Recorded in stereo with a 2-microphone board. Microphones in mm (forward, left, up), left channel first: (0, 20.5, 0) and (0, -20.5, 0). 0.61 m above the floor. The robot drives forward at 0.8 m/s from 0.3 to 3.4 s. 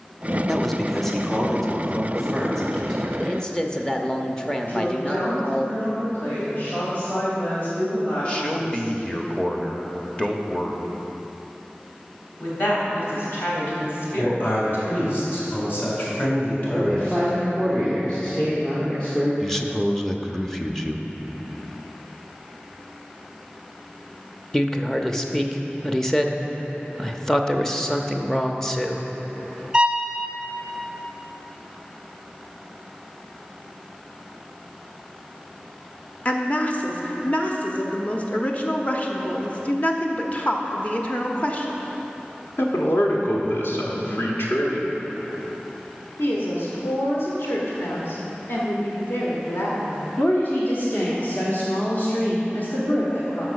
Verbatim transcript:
That was because he called it a ferns hunt. Incidents of that long tramp I do not recall. She'll be here, coroner. Don't worry. Or are priests on such friendly Only terms? five hundred warriors, a state nine hundred square. Do you suppose I could refuse you? Dude could hardly speak, but he said, "I thought there was something wrong, Sue." And masses, masses of the most original Russian boys do nothing but talk of the eternal question. I have an article this on free trade. He is as poor as a church mouse, and would be very glad. Nor did he disdain so small a stream as the brook that crossed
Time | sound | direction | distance
0.5 | a man speaking | 5° left (ahead or behind) | 0.6 m
3.2 | a man speaking | 15° left (ahead or behind) | 0.7 m
4.7 | a woman speaking | 40° left (ahead or behind) | 3 m
8.2 | a man speaking | 20° left (ahead or behind) | 1.0 m
12.4 | a woman speaking | 65° left (ahead or behind) | 3.5 m
14.2 | a man speaking | 50° left (ahead or behind) | 4 m
16.6 | a man speaking | 20° left (ahead or behind) | 1.9 m
19.4 | a man speaking | 5° left (ahead or behind) | 0.7 m
24.5 | a man speaking | 10° left (ahead or behind) | 0.6 m
29.7 | a violin | 10° right (ahead or behind) | 0.7 m
36.2 | a woman speaking | 35° left (ahead or behind) | 0.9 m
42.6 | a man speaking | 60° left (ahead or behind) | 1.3 m
46.2 | a woman speaking | 70° left (ahead or behind) | 1.4 m
50.2 | a woman speaking | 50° left (ahead or behind) | 1.7 m